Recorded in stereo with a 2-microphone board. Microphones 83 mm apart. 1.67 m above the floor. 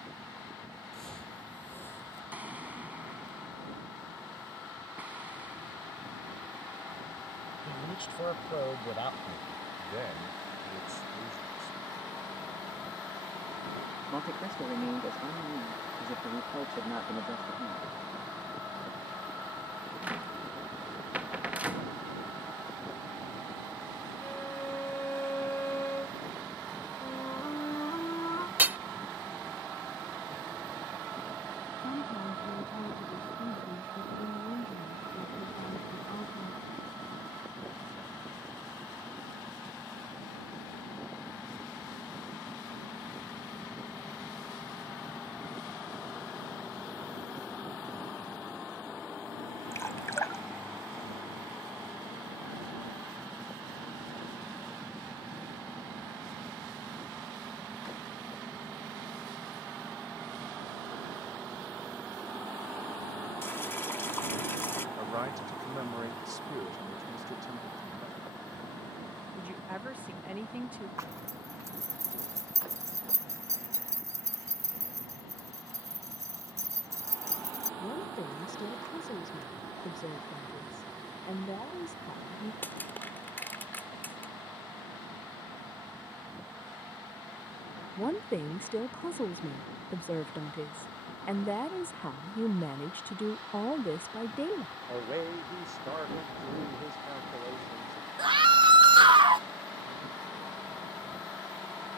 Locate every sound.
0.9 s footsteps: 5° left (ahead or behind); by 2.2 s 35° left (ahead or behind)
2.3 s an explosion: 20° right (ahead or behind)
7.7 s a man speaking: 85° left
9.8 s a man speaking: 35° right (ahead or behind)
14.1 s a man speaking: 10° right (ahead or behind)
20.0 s a cupboard door: 20° right (ahead or behind)
24.2 s a violin: 30° left (ahead or behind)
27.0 s a flute: 35° left (ahead or behind)
28.6 s hammering: 20° right (ahead or behind)
31.8 s a woman speaking: 80° left
49.7 s dripping: 30° left (ahead or behind)
63.4 s boiling: 30° left (ahead or behind)
65.0 s a man speaking: 45° right (ahead or behind)
69.4 s a woman speaking: 20° right (ahead or behind)
71.0 s a zipper: 40° right (ahead or behind)
77.8 s a woman speaking: 50° left (ahead or behind)
82.6 s crushing: 25° left (ahead or behind)
88.0 s a woman speaking: 20° left (ahead or behind)
94.9 s a man speaking: 40° right (ahead or behind)
98.2 s a scream: 75° right (ahead or behind)